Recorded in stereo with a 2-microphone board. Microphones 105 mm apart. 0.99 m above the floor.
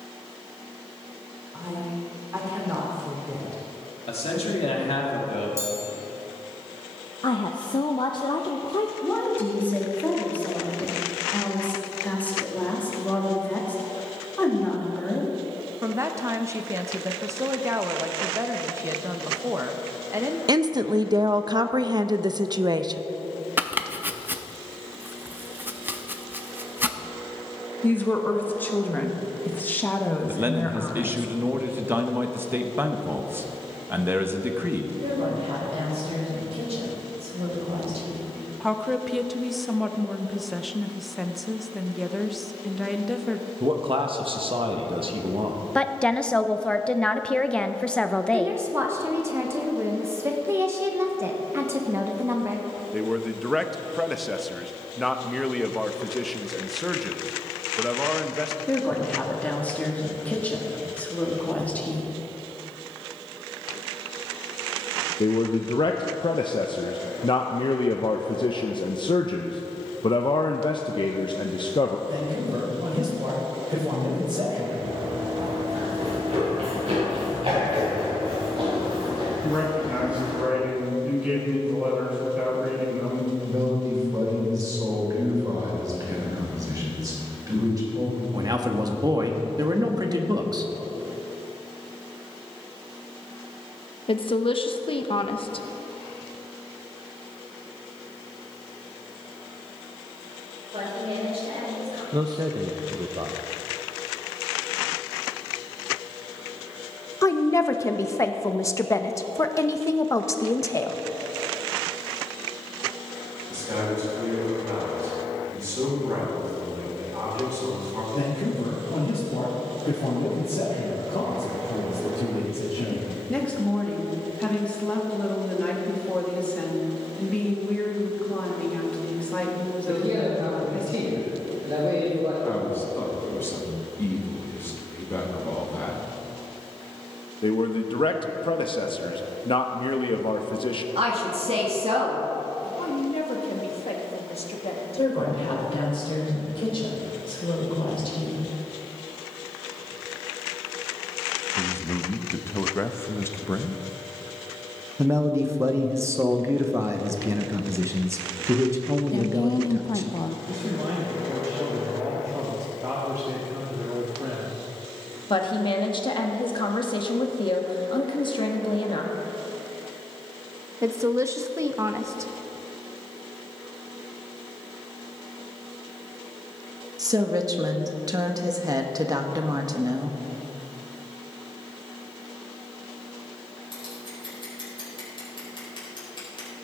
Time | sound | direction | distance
1.5 | a woman speaking | 30° right (ahead or behind) | 2.5 m
4.1 | a man speaking | 75° left (ahead or behind) | 2.5 m
5.6 | a chime | 30° right (ahead or behind) | 4 m
7.2 | a woman speaking | 45° left (ahead or behind) | 0.6 m
9.0 | a woman speaking | 15° left (ahead or behind) | 2.5 m
15.8 | a woman speaking | 25° right (ahead or behind) | 0.8 m
20.5 | a woman speaking | 40° right (ahead or behind) | 0.5 m
23.6 | chopping | 20° right (ahead or behind) | 0.5 m
27.8 | a woman speaking | 20° left (ahead or behind) | 1.2 m
30.3 | a man speaking | 20° right (ahead or behind) | 0.9 m
35.0 | a woman speaking | 75° right (ahead or behind) | 4.5 m
38.6 | a woman speaking | centre (ahead or behind) | 0.7 m
43.6 | a man speaking | 55° right (ahead or behind) | 1.1 m
45.8 | a woman speaking | 10° left (ahead or behind) | 0.6 m
48.3 | a woman speaking | 25° right (ahead or behind) | 1.1 m
52.9 | a man speaking | centre (ahead or behind) | 0.7 m
58.7 | a woman speaking | 15° left (ahead or behind) | 1.9 m
65.2 | a man speaking | 50° left (ahead or behind) | 0.6 m
72.1 | a man speaking | 45° right (ahead or behind) | 3.5 m
74.8 | running footsteps | 70° right (ahead or behind) | 3.5 m
79.4 | a man speaking | 15° right (ahead or behind) | 4 m
83.4 | a man speaking | 35° right (ahead or behind) | 3.5 m
88.3 | a man speaking | 40° right (ahead or behind) | 1.2 m
94.1 | a woman speaking | 60° left (ahead or behind) | 0.8 m
100.7 | a woman speaking | 70° right (ahead or behind) | 4.5 m
102.1 | a man speaking | 40° right (ahead or behind) | 0.6 m
107.2 | a woman speaking | 30° left (ahead or behind) | 0.7 m
113.5 | a man speaking | 45° right (ahead or behind) | 4.5 m
118.1 | a man speaking | 65° left (ahead or behind) | 2.0 m
123.3 | a woman speaking | 15° left (ahead or behind) | 2 m
129.9 | a man speaking | 45° right (ahead or behind) | 3.5 m
132.4 | a man speaking | 20° left (ahead or behind) | 1.9 m
137.4 | a man speaking | 55° left (ahead or behind) | 0.9 m
140.9 | a woman speaking | 70° right (ahead or behind) | 2 m
142.8 | a woman speaking | 70° left (ahead or behind) | 1.6 m
145.0 | a woman speaking | 55° left (ahead or behind) | 3.5 m
151.6 | a man speaking | 25° left (ahead or behind) | 0.6 m
155.0 | a man speaking | 25° right (ahead or behind) | 0.9 m
159.1 | a woman speaking | 35° left (ahead or behind) | 0.6 m
160.5 | a man speaking | 30° right (ahead or behind) | 1.6 m
165.3 | a woman speaking | 50° left (ahead or behind) | 1.2 m
170.8 | a woman speaking | 30° right (ahead or behind) | 0.7 m
177.0 | a woman speaking | 35° right (ahead or behind) | 1.0 m
183.7 | scissors | 50° left (ahead or behind) | 4 m